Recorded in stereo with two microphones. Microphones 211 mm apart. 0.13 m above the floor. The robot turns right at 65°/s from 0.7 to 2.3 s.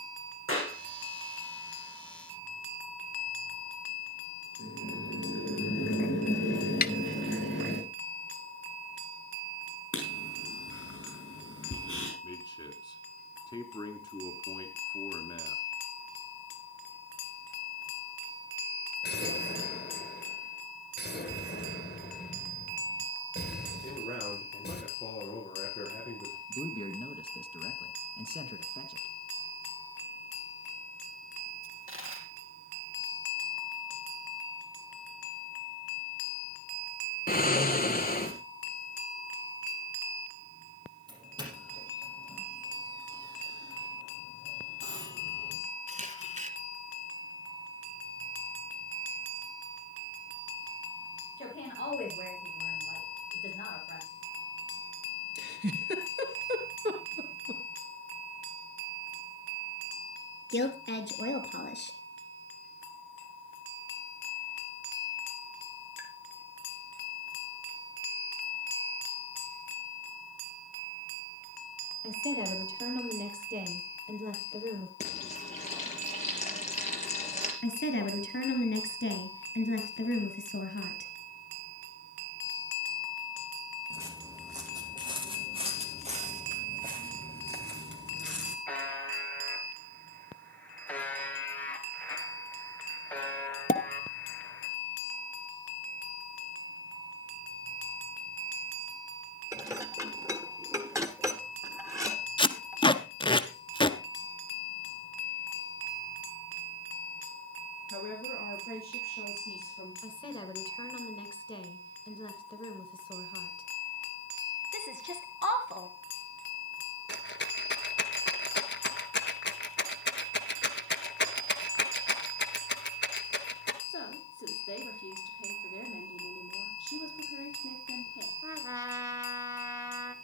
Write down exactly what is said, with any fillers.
Midships, tapering to a point fore and aft. Came around and might have fallen over after having to... Bluebeard noticed this directly and sent her to fetch it. Jocan always wears his learning light. It does not oppress. Gilt edge oil polish. I said I would return on the next day and left the room. I said I would return on the next day and left the room with a sore heart. However, our friendship shall cease from... I said I would return on the next day and left the room with a sore heart. This is just awful. So, since they refused to pay for their mending anymore, she was preparing to make them pay.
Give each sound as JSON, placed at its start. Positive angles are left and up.
{"t": 0.5, "sound": "a clap", "side_deg": -75, "distance_m": 7.0}
{"t": 4.6, "sound": "boiling", "side_deg": 70, "distance_m": 7.5}
{"t": 6.8, "sound": "a snare drum", "side_deg": 45, "distance_m": 0.5}
{"t": 9.9, "sound": "writing", "side_deg": 80, "distance_m": 5.0}
{"t": 12.2, "sound": "a man speaking", "side_deg": 20, "distance_m": 1.7}
{"t": 19.0, "sound": "an explosion", "side_deg": 50, "distance_m": 2.5}
{"t": 23.8, "sound": "a man speaking", "side_deg": 25, "distance_m": 6.5}
{"t": 26.5, "sound": "a man speaking", "side_deg": 25, "distance_m": 1.2}
{"t": 31.6, "sound": "a dropped coin", "side_deg": -75, "distance_m": 2.5}
{"t": 37.3, "sound": "snoring", "side_deg": 40, "distance_m": 2.0}
{"t": 41.1, "sound": "a doorbell", "side_deg": -20, "distance_m": 5.0}
{"t": 45.9, "sound": "a camera shutter", "side_deg": -35, "distance_m": 1.6}
{"t": 51.4, "sound": "a woman speaking", "side_deg": 35, "distance_m": 9.0}
{"t": 55.4, "sound": "a giggle", "side_deg": -55, "distance_m": 2.5}
{"t": 60.5, "sound": "a woman speaking", "side_deg": 55, "distance_m": 2.5}
{"t": 66.0, "sound": "tapping", "side_deg": -55, "distance_m": 1.3}
{"t": 72.0, "sound": "a woman speaking", "side_deg": -45, "distance_m": 3.5}
{"t": 75.0, "sound": "frying", "side_deg": 35, "distance_m": 3.5}
{"t": 77.6, "sound": "a woman speaking", "side_deg": 65, "distance_m": 2.5}
{"t": 83.9, "sound": "footsteps", "side_deg": -10, "distance_m": 4.0}
{"t": 88.7, "sound": "a buzzer", "side_deg": 5, "distance_m": 2.0}
{"t": 93.7, "sound": "a pop", "side_deg": 45, "distance_m": 0.9}
{"t": 99.5, "sound": "dishes clattering", "side_deg": -15, "distance_m": 1.2}
{"t": 102.4, "sound": "tape being pulled", "side_deg": 25, "distance_m": 0.9}
{"t": 107.9, "sound": "a woman speaking", "side_deg": 45, "distance_m": 10.0}
{"t": 110.0, "sound": "a woman speaking", "side_deg": 25, "distance_m": 1.8}
{"t": 114.7, "sound": "a woman speaking", "side_deg": -60, "distance_m": 2.5}
{"t": 117.1, "sound": "a rattle", "side_deg": 55, "distance_m": 1.1}
{"t": 123.9, "sound": "a woman speaking", "side_deg": 60, "distance_m": 5.0}
{"t": 128.4, "sound": "a trumpet", "side_deg": -15, "distance_m": 1.2}